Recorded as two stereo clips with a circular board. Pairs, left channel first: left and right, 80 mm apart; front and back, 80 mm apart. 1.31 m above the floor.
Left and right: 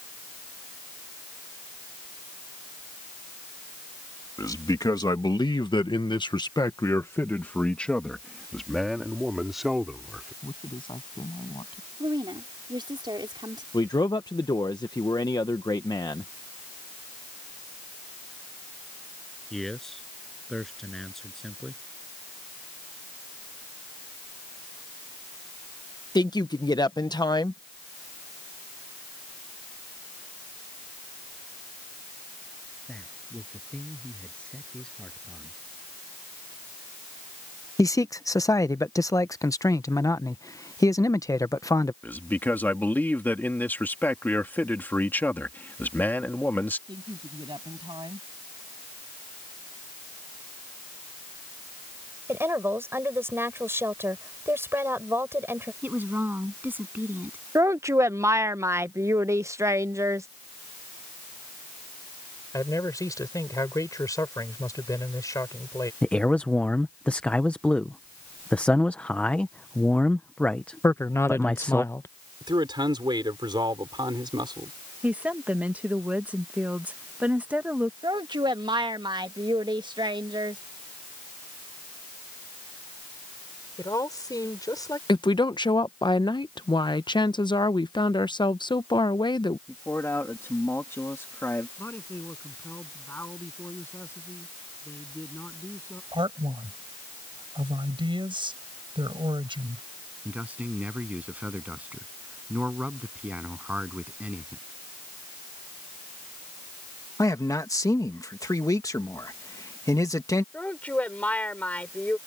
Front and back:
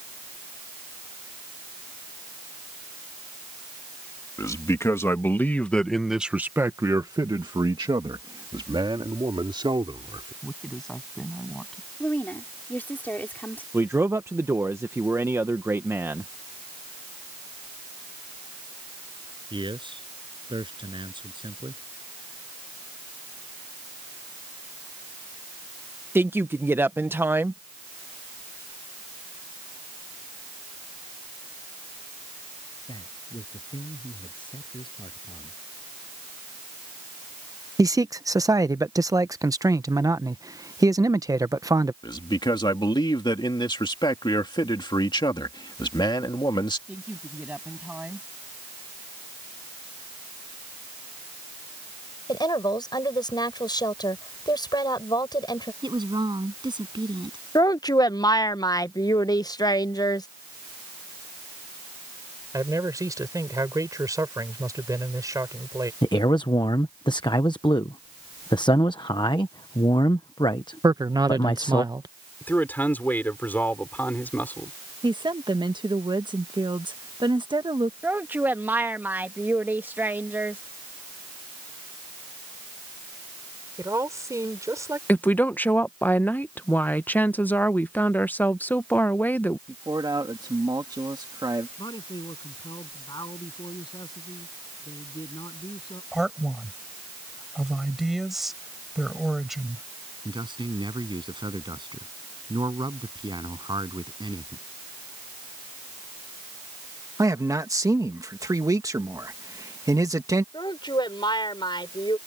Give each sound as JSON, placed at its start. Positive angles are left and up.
{"t": 4.4, "sound": "a man speaking", "azimuth_deg": 45}
{"t": 10.4, "sound": "a woman speaking", "azimuth_deg": 85}
{"t": 12.0, "sound": "a woman speaking", "azimuth_deg": -70}
{"t": 13.7, "sound": "a man speaking", "azimuth_deg": 125}
{"t": 19.5, "sound": "a man speaking", "azimuth_deg": 175}
{"t": 26.1, "sound": "a woman speaking", "azimuth_deg": 120}
{"t": 32.9, "sound": "a man speaking", "azimuth_deg": 10}
{"t": 37.8, "sound": "a man speaking", "azimuth_deg": 135}
{"t": 42.0, "sound": "a man speaking", "azimuth_deg": 20}
{"t": 46.9, "sound": "a woman speaking", "azimuth_deg": -110}
{"t": 52.3, "sound": "a woman speaking", "azimuth_deg": -30}
{"t": 55.8, "sound": "a woman speaking", "azimuth_deg": -155}
{"t": 57.5, "sound": "a woman speaking", "azimuth_deg": -35}
{"t": 62.5, "sound": "a man speaking", "azimuth_deg": 135}
{"t": 66.0, "sound": "a man speaking", "azimuth_deg": 15}
{"t": 70.8, "sound": "a man speaking", "azimuth_deg": 145}
{"t": 72.4, "sound": "a man speaking", "azimuth_deg": -70}
{"t": 75.0, "sound": "a woman speaking", "azimuth_deg": -165}
{"t": 78.0, "sound": "a woman speaking", "azimuth_deg": -115}
{"t": 83.8, "sound": "a woman speaking", "azimuth_deg": 130}
{"t": 85.1, "sound": "a woman speaking", "azimuth_deg": 70}
{"t": 89.7, "sound": "a man speaking", "azimuth_deg": 150}
{"t": 91.8, "sound": "a man speaking", "azimuth_deg": 30}
{"t": 96.1, "sound": "a man speaking", "azimuth_deg": -95}
{"t": 100.2, "sound": "a man speaking", "azimuth_deg": -165}
{"t": 107.2, "sound": "a man speaking", "azimuth_deg": 135}
{"t": 110.5, "sound": "a woman speaking", "azimuth_deg": 15}